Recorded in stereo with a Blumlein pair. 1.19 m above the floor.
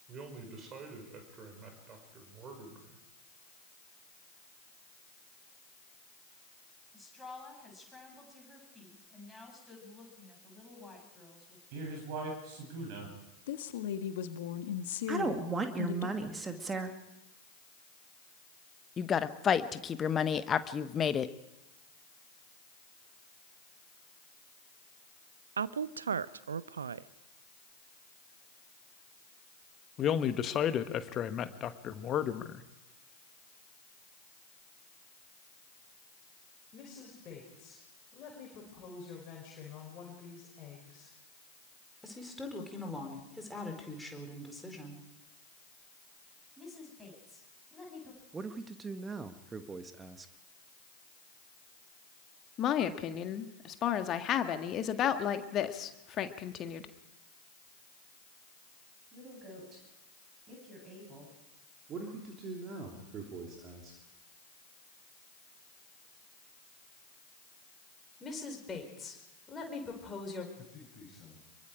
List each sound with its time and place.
0.1 s a man speaking: 30° right, 5.5 m
6.9 s a woman speaking: straight ahead, 7.5 m
11.7 s a man speaking: 45° right, 8.5 m
13.5 s a woman speaking: 55° left, 1.6 m
15.1 s a woman speaking: 20° right, 2.5 m
19.0 s a woman speaking: 20° left, 1.1 m
25.6 s a woman speaking: 70° right, 0.6 m
30.0 s a man speaking: 30° left, 1.4 m
36.7 s a woman speaking: 30° left, 6.5 m
42.0 s a woman speaking: straight ahead, 4.5 m
46.6 s a woman speaking: straight ahead, 8.5 m
48.3 s a man speaking: 15° right, 1.4 m
52.6 s a woman speaking: 30° left, 1.7 m
59.1 s a woman speaking: 25° right, 9.5 m
61.9 s a man speaking: 30° right, 3 m
68.2 s a woman speaking: 15° left, 5 m
70.6 s a man speaking: 20° left, 8 m